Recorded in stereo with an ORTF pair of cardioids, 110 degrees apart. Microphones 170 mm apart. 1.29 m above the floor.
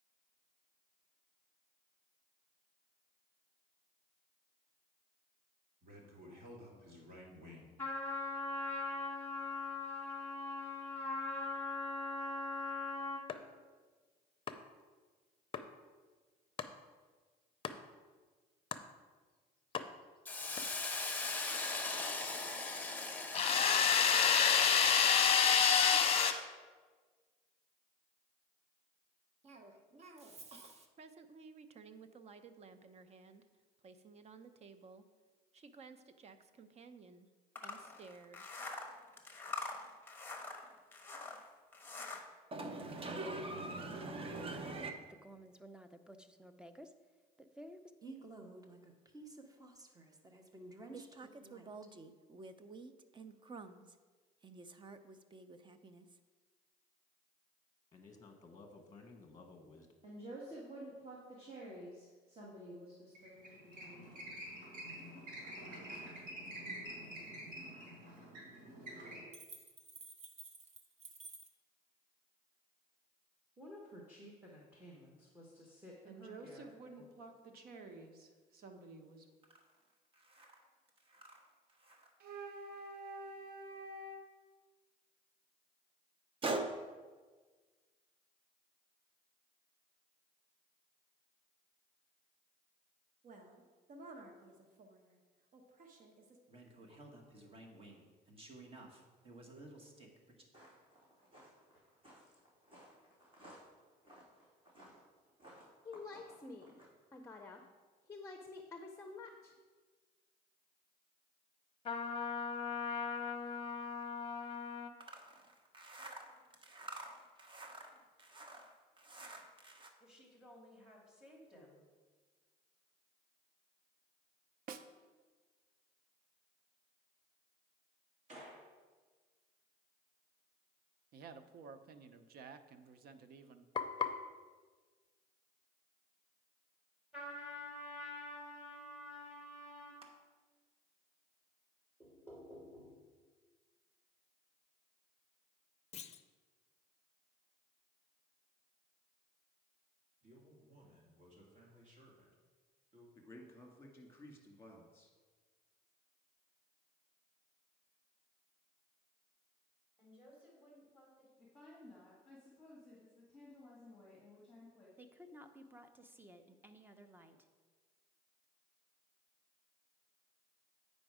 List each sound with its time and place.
5.8 s a man speaking: 60° right, 2.5 m
7.8 s a trumpet: 15° left, 1.8 m
13.3 s chopping: 30° left, 0.6 m
20.2 s a hiss: 10° left, 1.0 m
23.3 s a drill: 35° left, 0.8 m
29.4 s a cough: 40° right, 1.2 m
31.0 s a woman speaking: 40° right, 0.6 m
37.5 s a zipper: 15° left, 1.1 m
42.5 s a sliding door: 35° right, 0.7 m
45.0 s a woman speaking: 5° right, 0.5 m
48.0 s a woman speaking: 20° right, 1.1 m
50.9 s a woman speaking: 30° right, 0.6 m
57.9 s a man speaking: 25° left, 1.2 m
60.0 s a woman speaking: 35° right, 2.0 m
63.1 s a squeak: 60° right, 4 m
69.3 s keys jangling: 40° right, 1.0 m
73.6 s a woman speaking: 10° right, 1.4 m
76.1 s a woman speaking: 65° right, 1.2 m
79.4 s a zipper: 35° right, 1.2 m
82.2 s a flute: 60° right, 1.0 m
86.4 s a gunshot: 30° right, 0.8 m
93.2 s a woman speaking: 50° right, 1.2 m
96.5 s a man speaking: 35° right, 1.7 m
100.5 s footsteps: 35° right, 4 m
105.8 s a woman speaking: 15° left, 0.7 m
111.8 s a trumpet: 30° left, 0.8 m
115.0 s a zipper: 30° right, 0.9 m
120.0 s a woman speaking: 5° right, 3 m
124.7 s a snare drum: 60° right, 0.6 m
128.3 s a gunshot: 45° right, 2.5 m
131.1 s a man speaking: 65° right, 0.7 m
133.8 s frying: 30° left, 0.7 m
137.1 s a trumpet: 5° right, 3.5 m
140.0 s crushing: 35° right, 1.3 m
142.0 s knocking: 15° right, 2.5 m
145.9 s a clunk: 40° left, 0.5 m
150.2 s a man speaking: 50° right, 2.5 m
153.2 s a man speaking: 15° left, 2 m
160.0 s a woman speaking: 10° right, 4 m
161.4 s a woman speaking: 5° left, 2 m
165.0 s a woman speaking: 10° right, 0.7 m